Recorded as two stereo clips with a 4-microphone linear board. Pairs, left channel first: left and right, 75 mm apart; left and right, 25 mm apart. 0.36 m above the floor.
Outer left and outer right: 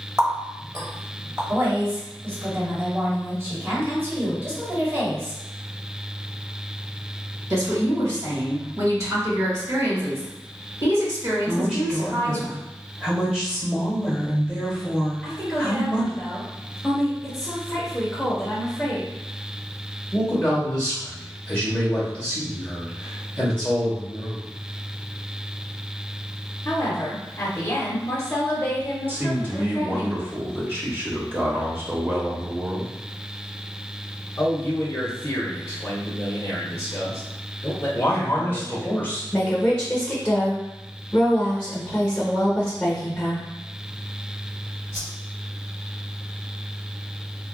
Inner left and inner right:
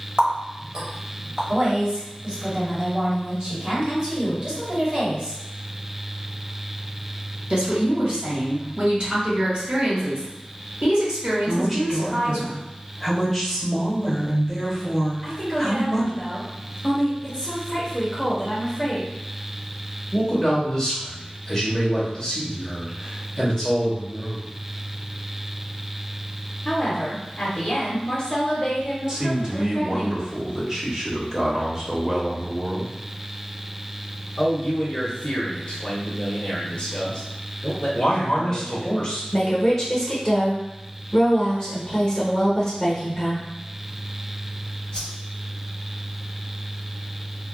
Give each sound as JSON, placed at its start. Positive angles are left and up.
{"t": 0.2, "sound": "a running tap", "side_deg": -45, "distance_m": 1.1}
{"t": 1.5, "sound": "a woman speaking", "side_deg": -35, "distance_m": 1.3}
{"t": 7.5, "sound": "a woman speaking", "side_deg": -45, "distance_m": 1.7}
{"t": 11.5, "sound": "a woman speaking", "side_deg": -10, "distance_m": 1.1}
{"t": 15.2, "sound": "a woman speaking", "side_deg": 0, "distance_m": 0.8}
{"t": 20.1, "sound": "a man speaking", "side_deg": 15, "distance_m": 0.9}
{"t": 26.6, "sound": "a woman speaking", "side_deg": 25, "distance_m": 1.1}
{"t": 29.1, "sound": "a man speaking", "side_deg": -30, "distance_m": 0.9}
{"t": 34.4, "sound": "a man speaking", "side_deg": 30, "distance_m": 1.0}
{"t": 37.9, "sound": "a man speaking", "side_deg": 25, "distance_m": 0.9}
{"t": 39.3, "sound": "a woman speaking", "side_deg": 10, "distance_m": 0.8}
{"t": 44.9, "sound": "a whoosh", "side_deg": 35, "distance_m": 1.5}